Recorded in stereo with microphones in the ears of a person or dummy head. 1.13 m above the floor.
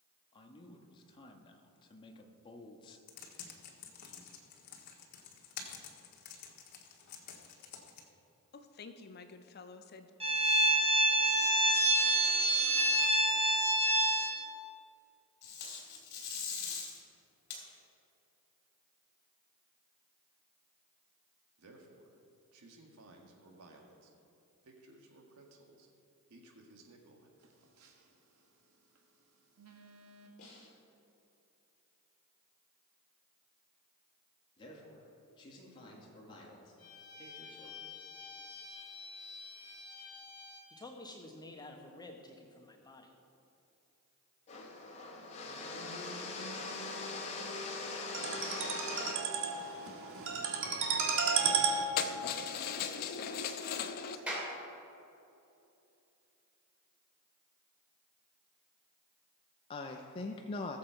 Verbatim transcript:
I knew it was time now to make a bold step. "Oh, thank you, my good fellow," said... Therefore, choosing fines or violence, pictures or pretzels, each with his nickel. Therefore, choosing fines or violence, pictures or... He told me she was made out of a rib taken from my body. I think not.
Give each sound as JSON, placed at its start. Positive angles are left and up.
{"t": 0.3, "sound": "a man speaking", "side_deg": 25, "distance_m": 1.4}
{"t": 3.1, "sound": "typing on a keyboard", "side_deg": 50, "distance_m": 1.4}
{"t": 8.5, "sound": "a woman speaking", "side_deg": 50, "distance_m": 0.8}
{"t": 10.2, "sound": "a violin", "side_deg": -20, "distance_m": 1.1}
{"t": 15.4, "sound": "tape being pulled", "side_deg": 60, "distance_m": 3.5}
{"t": 21.6, "sound": "a man speaking", "side_deg": -80, "distance_m": 1.8}
{"t": 27.4, "sound": "a phone buzzing", "side_deg": -85, "distance_m": 1.5}
{"t": 30.4, "sound": "a snare drum", "side_deg": 40, "distance_m": 5.0}
{"t": 34.6, "sound": "a man speaking", "side_deg": 25, "distance_m": 2.5}
{"t": 36.8, "sound": "a violin", "side_deg": 35, "distance_m": 5.0}
{"t": 40.7, "sound": "a man speaking", "side_deg": 20, "distance_m": 1.2}
{"t": 44.5, "sound": "a blender", "side_deg": 35, "distance_m": 2.0}
{"t": 48.1, "sound": "a ringtone", "side_deg": -65, "distance_m": 1.6}
{"t": 52.0, "sound": "keys jangling", "side_deg": 50, "distance_m": 0.9}
{"t": 54.3, "sound": "a clap", "side_deg": -5, "distance_m": 3.5}
{"t": 59.7, "sound": "a woman speaking", "side_deg": 30, "distance_m": 0.7}